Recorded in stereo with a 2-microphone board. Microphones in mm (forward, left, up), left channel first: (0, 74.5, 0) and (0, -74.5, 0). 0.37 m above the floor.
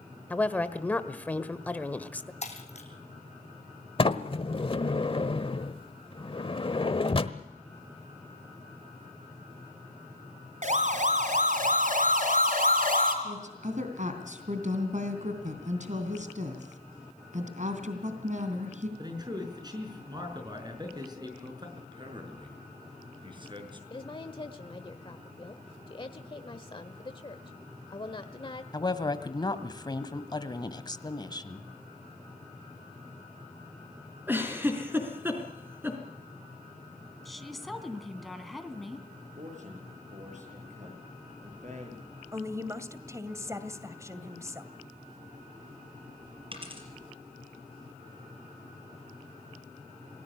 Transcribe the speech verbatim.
However, I could not refrain from uttering an exclamation. Other acts were done by Agrippa until his death, and after what manner he... But in truth, the chief mark of our epoch is a profound... Apparently, he said... It is my intention, my dear Copperfield, to educate my son for the church. I will not deny... However, I could not refrain from uttering an exclamation. She seldom came down ahead of me. Fortune, force, and cut. In vain. Only he must obtain satisfaction himself.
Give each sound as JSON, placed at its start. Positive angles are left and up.
{"t": 0.3, "sound": "a woman speaking", "side_deg": 10, "distance_m": 1.5}
{"t": 2.4, "sound": "breaking glass", "side_deg": 50, "distance_m": 3.0}
{"t": 4.0, "sound": "a sliding door", "side_deg": 40, "distance_m": 1.0}
{"t": 10.6, "sound": "a siren", "side_deg": -55, "distance_m": 2.5}
{"t": 13.2, "sound": "a woman speaking", "side_deg": -55, "distance_m": 3.0}
{"t": 19.0, "sound": "a man speaking", "side_deg": -30, "distance_m": 5.5}
{"t": 21.8, "sound": "a man speaking", "side_deg": -35, "distance_m": 6.0}
{"t": 23.9, "sound": "a woman speaking", "side_deg": 35, "distance_m": 1.2}
{"t": 28.7, "sound": "a woman speaking", "side_deg": 30, "distance_m": 1.8}
{"t": 34.3, "sound": "a giggle", "side_deg": -15, "distance_m": 3.5}
{"t": 37.2, "sound": "a woman speaking", "side_deg": 0, "distance_m": 2.5}
{"t": 39.4, "sound": "a man speaking", "side_deg": -55, "distance_m": 8.0}
{"t": 42.3, "sound": "a woman speaking", "side_deg": -20, "distance_m": 2.0}
{"t": 46.5, "sound": "a dropped coin", "side_deg": -35, "distance_m": 4.5}